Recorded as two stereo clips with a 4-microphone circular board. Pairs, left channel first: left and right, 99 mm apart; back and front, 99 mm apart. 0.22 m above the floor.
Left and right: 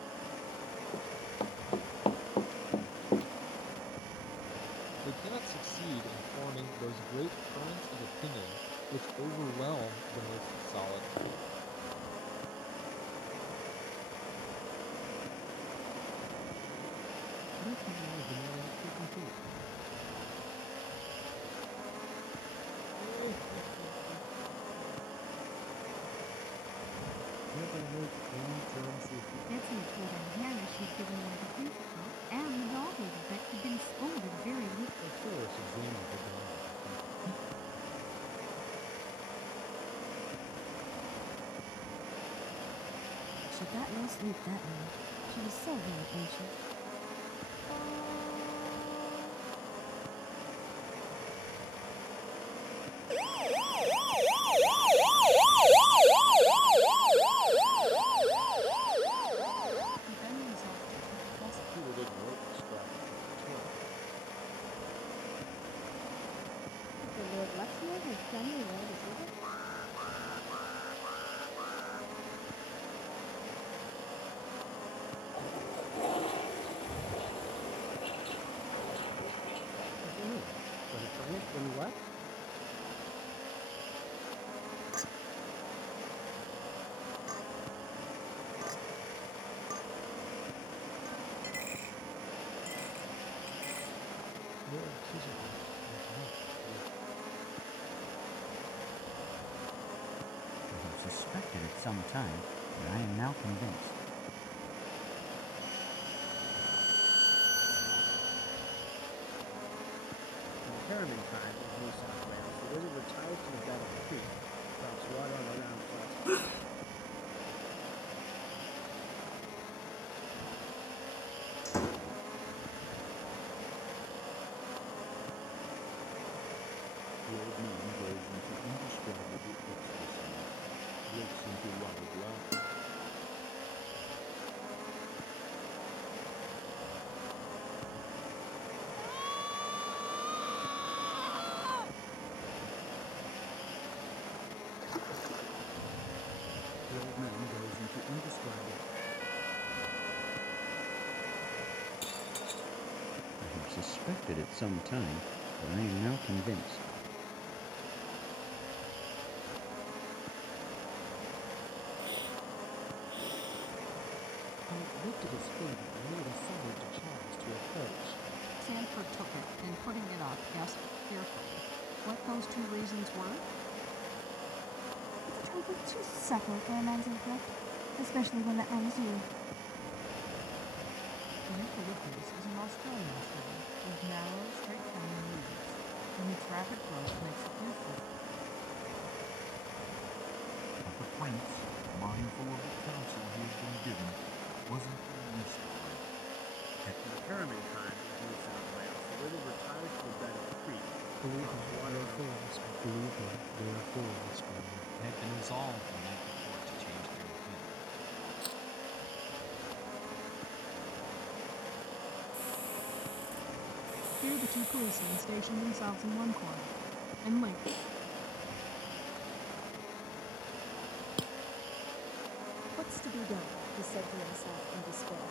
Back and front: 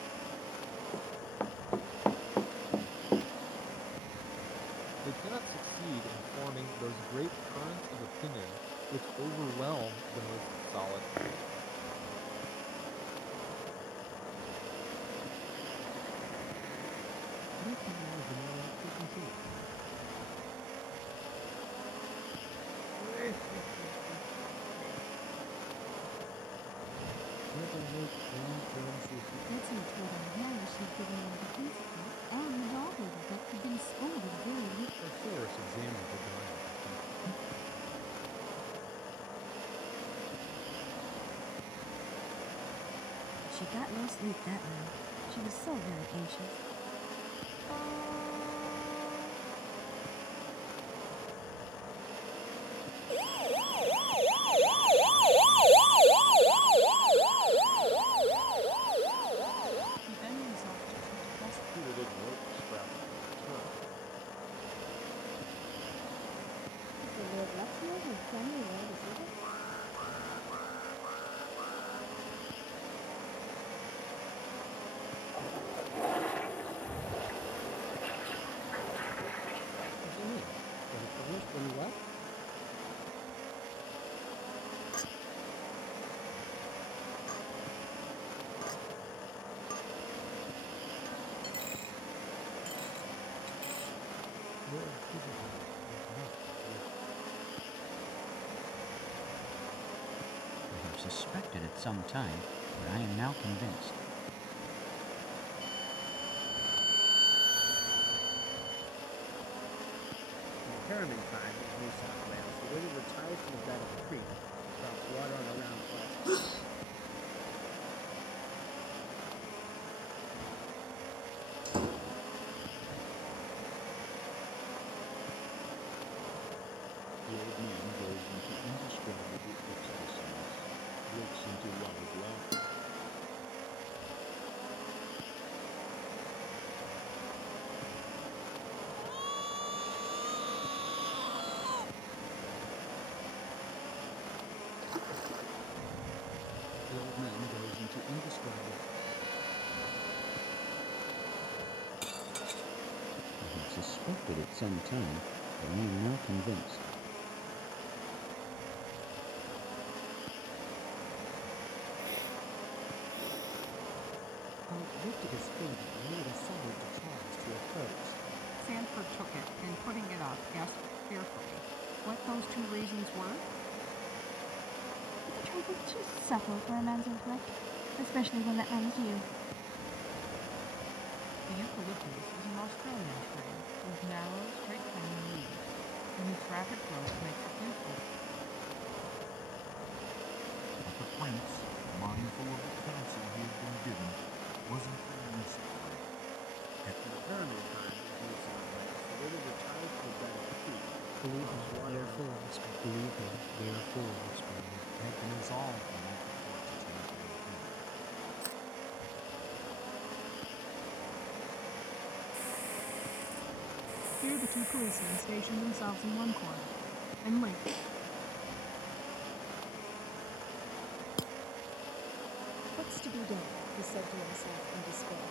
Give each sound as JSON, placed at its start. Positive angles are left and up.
{"t": 0.9, "sound": "running footsteps", "azimuth_deg": 110}
{"t": 5.0, "sound": "a man speaking", "azimuth_deg": 75}
{"t": 11.2, "sound": "a dropped coin", "azimuth_deg": 105}
{"t": 17.6, "sound": "a man speaking", "azimuth_deg": -30}
{"t": 23.0, "sound": "laughter", "azimuth_deg": 75}
{"t": 27.5, "sound": "a man speaking", "azimuth_deg": -155}
{"t": 29.5, "sound": "a woman speaking", "azimuth_deg": -165}
{"t": 35.0, "sound": "a man speaking", "azimuth_deg": -85}
{"t": 37.2, "sound": "a snare drum", "azimuth_deg": -115}
{"t": 43.5, "sound": "a woman speaking", "azimuth_deg": -80}
{"t": 47.7, "sound": "a trumpet", "azimuth_deg": 115}
{"t": 53.1, "sound": "a siren", "azimuth_deg": -175}
{"t": 60.1, "sound": "a woman speaking", "azimuth_deg": -80}
{"t": 61.7, "sound": "a man speaking", "azimuth_deg": -80}
{"t": 67.0, "sound": "a woman speaking", "azimuth_deg": 25}
{"t": 69.4, "sound": "an alarm", "azimuth_deg": 145}
{"t": 75.3, "sound": "a toilet flushing", "azimuth_deg": 105}
{"t": 80.0, "sound": "a man speaking", "azimuth_deg": -160}
{"t": 84.9, "sound": "a clink", "azimuth_deg": -135}
{"t": 91.4, "sound": "a dropped coin", "azimuth_deg": -25}
{"t": 94.7, "sound": "a man speaking", "azimuth_deg": 110}
{"t": 100.7, "sound": "a man speaking", "azimuth_deg": 100}
{"t": 105.6, "sound": "a violin", "azimuth_deg": -30}
{"t": 110.7, "sound": "a man speaking", "azimuth_deg": 130}
{"t": 116.2, "sound": "a sneeze", "azimuth_deg": 155}
{"t": 121.7, "sound": "a door slam", "azimuth_deg": 30}
{"t": 127.3, "sound": "a man speaking", "azimuth_deg": 155}
{"t": 132.5, "sound": "a guitar", "azimuth_deg": -35}
{"t": 139.0, "sound": "a shout", "azimuth_deg": -15}
{"t": 144.8, "sound": "a splash", "azimuth_deg": 40}
{"t": 146.9, "sound": "a man speaking", "azimuth_deg": -150}
{"t": 148.9, "sound": "a trumpet", "azimuth_deg": 20}
{"t": 152.0, "sound": "dishes clattering", "azimuth_deg": 85}
{"t": 153.4, "sound": "a man speaking", "azimuth_deg": -5}
{"t": 162.0, "sound": "a hiss", "azimuth_deg": -50}
{"t": 164.7, "sound": "a woman speaking", "azimuth_deg": 55}
{"t": 168.6, "sound": "a woman speaking", "azimuth_deg": -65}
{"t": 175.3, "sound": "a woman speaking", "azimuth_deg": -70}
{"t": 181.5, "sound": "a woman speaking", "azimuth_deg": -115}
{"t": 187.1, "sound": "a gunshot", "azimuth_deg": 50}
{"t": 190.8, "sound": "a man speaking", "azimuth_deg": 135}
{"t": 197.0, "sound": "a man speaking", "azimuth_deg": -25}
{"t": 201.2, "sound": "a man speaking", "azimuth_deg": -90}
{"t": 202.8, "sound": "a man speaking", "azimuth_deg": -115}
{"t": 205.0, "sound": "a man speaking", "azimuth_deg": 180}
{"t": 208.4, "sound": "a camera shutter", "azimuth_deg": 60}
{"t": 212.3, "sound": "a squeak", "azimuth_deg": -65}
{"t": 214.2, "sound": "a woman speaking", "azimuth_deg": -125}
{"t": 217.7, "sound": "a snare drum", "azimuth_deg": 80}
{"t": 221.2, "sound": "breaking glass", "azimuth_deg": -130}
{"t": 222.8, "sound": "a woman speaking", "azimuth_deg": -20}